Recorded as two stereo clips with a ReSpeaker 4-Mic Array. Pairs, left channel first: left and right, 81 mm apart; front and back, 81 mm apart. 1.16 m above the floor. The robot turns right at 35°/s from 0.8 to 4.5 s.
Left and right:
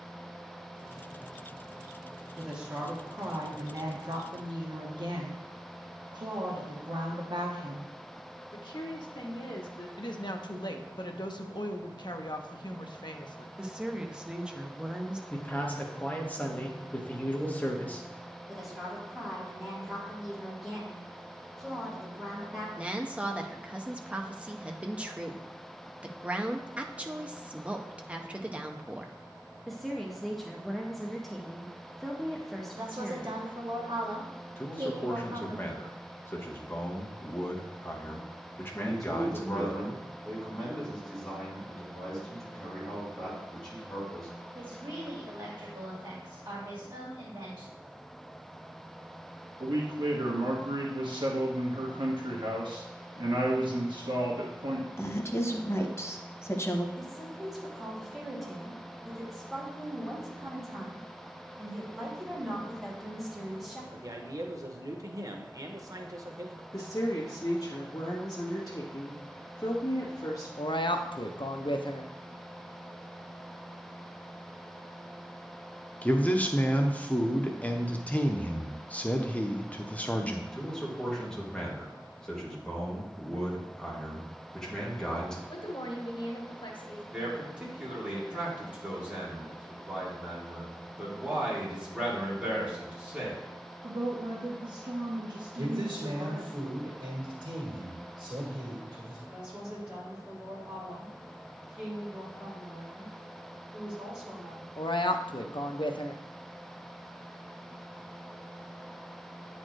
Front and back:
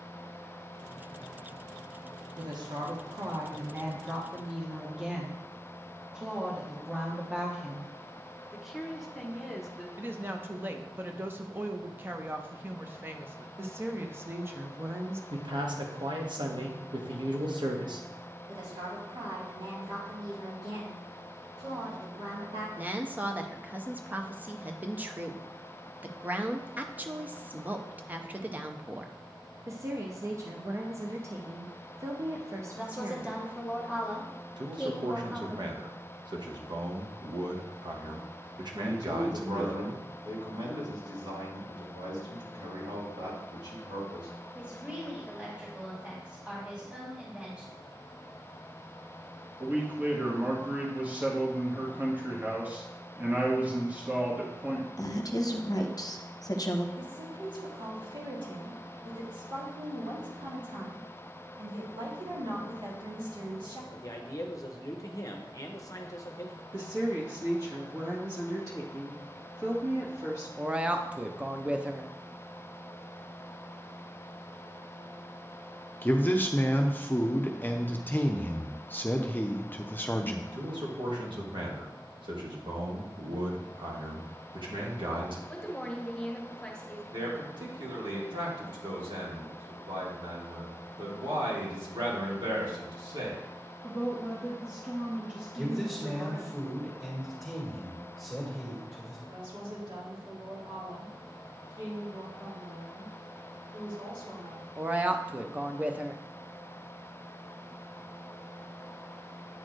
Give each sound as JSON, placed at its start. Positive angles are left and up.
{"t": 2.4, "sound": "a woman speaking", "azimuth_deg": -175, "distance_m": 1.0}
{"t": 8.5, "sound": "a woman speaking", "azimuth_deg": 95, "distance_m": 1.1}
{"t": 10.0, "sound": "a woman speaking", "azimuth_deg": 115, "distance_m": 0.7}
{"t": 13.6, "sound": "a woman speaking", "azimuth_deg": -160, "distance_m": 0.7}
{"t": 15.3, "sound": "a man speaking", "azimuth_deg": 160, "distance_m": 1.1}
{"t": 18.5, "sound": "a woman speaking", "azimuth_deg": -175, "distance_m": 3.5}
{"t": 22.8, "sound": "a woman speaking", "azimuth_deg": -145, "distance_m": 0.5}
{"t": 29.7, "sound": "a woman speaking", "azimuth_deg": 175, "distance_m": 0.7}
{"t": 32.8, "sound": "a woman speaking", "azimuth_deg": -110, "distance_m": 1.9}
{"t": 34.6, "sound": "a man speaking", "azimuth_deg": 155, "distance_m": 1.0}
{"t": 38.7, "sound": "a man speaking", "azimuth_deg": 175, "distance_m": 4.0}
{"t": 44.5, "sound": "a woman speaking", "azimuth_deg": -110, "distance_m": 2.0}
{"t": 49.6, "sound": "a man speaking", "azimuth_deg": -110, "distance_m": 1.5}
{"t": 55.0, "sound": "a woman speaking", "azimuth_deg": 35, "distance_m": 0.8}
{"t": 57.0, "sound": "a woman speaking", "azimuth_deg": -175, "distance_m": 2.5}
{"t": 63.9, "sound": "a man speaking", "azimuth_deg": -45, "distance_m": 0.7}
{"t": 66.7, "sound": "a woman speaking", "azimuth_deg": 130, "distance_m": 1.5}
{"t": 70.6, "sound": "a woman speaking", "azimuth_deg": 105, "distance_m": 0.5}
{"t": 76.0, "sound": "a man speaking", "azimuth_deg": 35, "distance_m": 0.6}
{"t": 80.5, "sound": "a man speaking", "azimuth_deg": 175, "distance_m": 1.7}
{"t": 85.5, "sound": "a woman speaking", "azimuth_deg": 80, "distance_m": 1.1}
{"t": 87.1, "sound": "a man speaking", "azimuth_deg": -165, "distance_m": 2.5}
{"t": 93.8, "sound": "a woman speaking", "azimuth_deg": -105, "distance_m": 1.0}
{"t": 95.5, "sound": "a man speaking", "azimuth_deg": -90, "distance_m": 1.9}
{"t": 99.3, "sound": "a woman speaking", "azimuth_deg": -165, "distance_m": 3.0}
{"t": 104.8, "sound": "a woman speaking", "azimuth_deg": 110, "distance_m": 0.6}